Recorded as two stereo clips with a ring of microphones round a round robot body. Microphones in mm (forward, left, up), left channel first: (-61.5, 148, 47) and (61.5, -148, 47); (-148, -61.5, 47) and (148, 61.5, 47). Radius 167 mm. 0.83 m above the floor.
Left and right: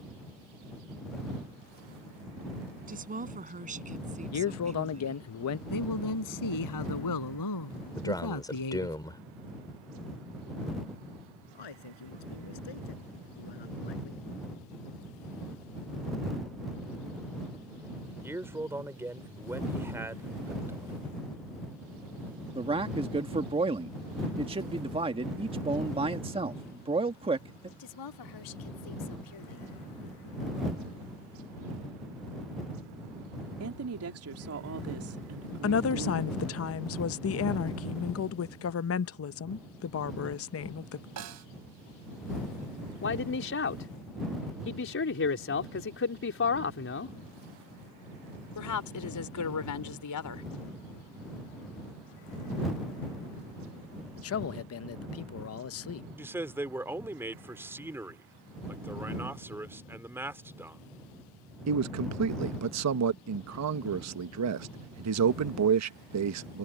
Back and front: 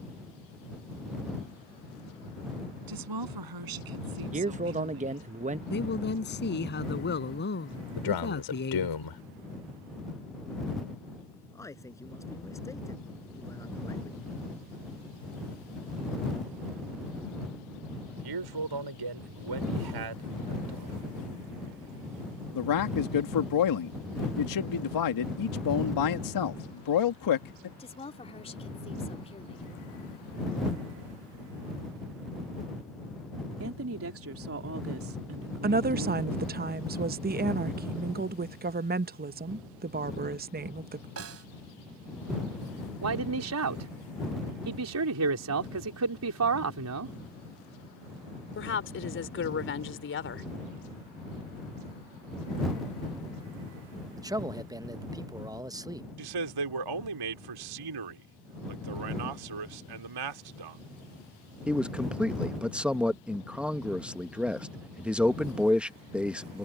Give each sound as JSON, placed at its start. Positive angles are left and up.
{"t": 2.9, "sound": "a woman speaking", "azimuth_deg": 0}
{"t": 4.3, "sound": "a man speaking", "azimuth_deg": 85}
{"t": 5.7, "sound": "a man speaking", "azimuth_deg": 145}
{"t": 8.0, "sound": "a man speaking", "azimuth_deg": -170}
{"t": 11.5, "sound": "a man speaking", "azimuth_deg": 120}
{"t": 18.2, "sound": "a man speaking", "azimuth_deg": 15}
{"t": 22.6, "sound": "a man speaking", "azimuth_deg": -140}
{"t": 27.8, "sound": "a woman speaking", "azimuth_deg": 130}
{"t": 33.6, "sound": "a woman speaking", "azimuth_deg": -25}
{"t": 35.6, "sound": "a woman speaking", "azimuth_deg": 80}
{"t": 41.2, "sound": "a snare drum", "azimuth_deg": -25}
{"t": 43.0, "sound": "a man speaking", "azimuth_deg": 60}
{"t": 48.5, "sound": "a woman speaking", "azimuth_deg": 150}
{"t": 54.2, "sound": "a man speaking", "azimuth_deg": 95}
{"t": 56.2, "sound": "a man speaking", "azimuth_deg": 15}
{"t": 61.7, "sound": "a man speaking", "azimuth_deg": -65}